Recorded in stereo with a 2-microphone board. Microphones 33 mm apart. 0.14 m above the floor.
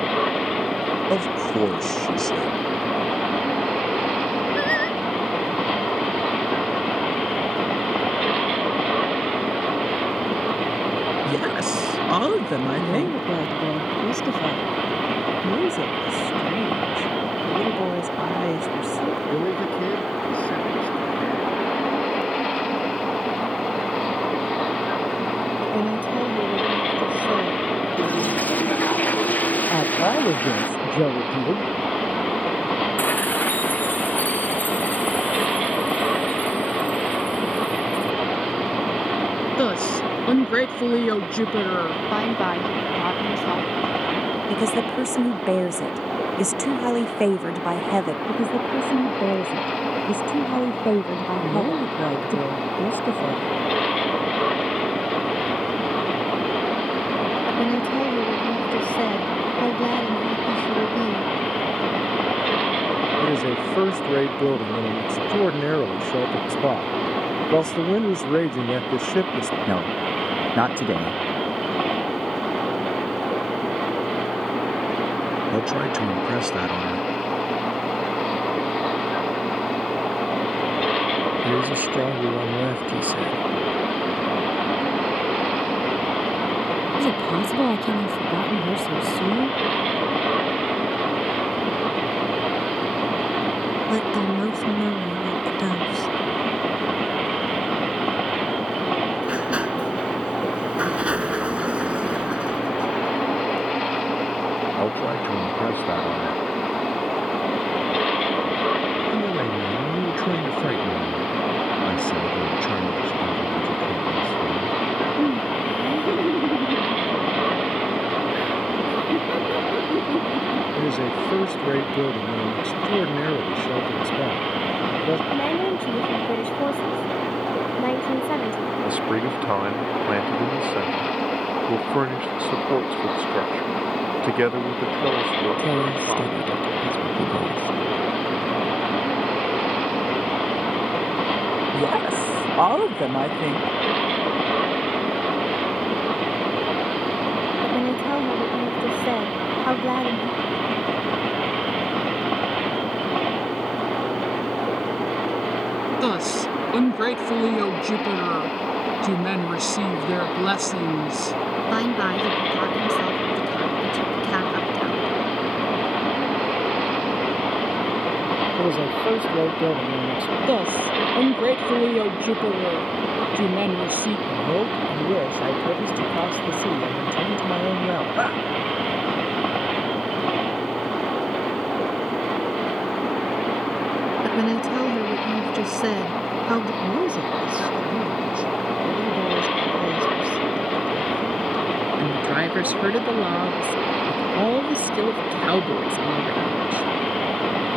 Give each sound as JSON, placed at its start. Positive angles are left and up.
{"t": 1.1, "sound": "a man speaking", "side_deg": 15}
{"t": 4.5, "sound": "singing", "side_deg": 45}
{"t": 11.2, "sound": "a woman speaking", "side_deg": -20}
{"t": 12.8, "sound": "a woman speaking", "side_deg": 20}
{"t": 15.4, "sound": "a woman speaking", "side_deg": -20}
{"t": 19.3, "sound": "a man speaking", "side_deg": 45}
{"t": 25.6, "sound": "a woman speaking", "side_deg": -50}
{"t": 28.0, "sound": "a toilet flushing", "side_deg": 60}
{"t": 29.7, "sound": "a man speaking", "side_deg": 75}
{"t": 33.0, "sound": "dishes clattering", "side_deg": 75}
{"t": 39.6, "sound": "a woman speaking", "side_deg": 40}
{"t": 42.1, "sound": "a woman speaking", "side_deg": 10}
{"t": 44.5, "sound": "a woman speaking", "side_deg": -15}
{"t": 48.3, "sound": "a woman speaking", "side_deg": 80}
{"t": 51.4, "sound": "a woman speaking", "side_deg": 70}
{"t": 57.5, "sound": "a woman speaking", "side_deg": 45}
{"t": 63.2, "sound": "a man speaking", "side_deg": 25}
{"t": 69.7, "sound": "a man speaking", "side_deg": -65}
{"t": 75.5, "sound": "a man speaking", "side_deg": -25}
{"t": 81.4, "sound": "a man speaking", "side_deg": -60}
{"t": 87.0, "sound": "a woman speaking", "side_deg": 10}
{"t": 93.9, "sound": "a woman speaking", "side_deg": 10}
{"t": 99.2, "sound": "a sliding door", "side_deg": -40}
{"t": 104.8, "sound": "a man speaking", "side_deg": 80}
{"t": 109.1, "sound": "a man speaking", "side_deg": 40}
{"t": 115.2, "sound": "laughter", "side_deg": -50}
{"t": 120.8, "sound": "a man speaking", "side_deg": 30}
{"t": 125.3, "sound": "a woman speaking", "side_deg": 35}
{"t": 128.8, "sound": "a man speaking", "side_deg": -40}
{"t": 135.6, "sound": "a woman speaking", "side_deg": 65}
{"t": 141.7, "sound": "a woman speaking", "side_deg": -70}
{"t": 147.6, "sound": "a woman speaking", "side_deg": -40}
{"t": 156.0, "sound": "a woman speaking", "side_deg": 5}
{"t": 161.7, "sound": "a woman speaking", "side_deg": 15}
{"t": 168.6, "sound": "a man speaking", "side_deg": -40}
{"t": 170.5, "sound": "a woman speaking", "side_deg": -65}
{"t": 174.3, "sound": "a man speaking", "side_deg": -55}
{"t": 178.2, "sound": "a shout", "side_deg": -40}
{"t": 184.2, "sound": "a woman speaking", "side_deg": -20}
{"t": 186.8, "sound": "a woman speaking", "side_deg": -40}
{"t": 192.0, "sound": "a woman speaking", "side_deg": -55}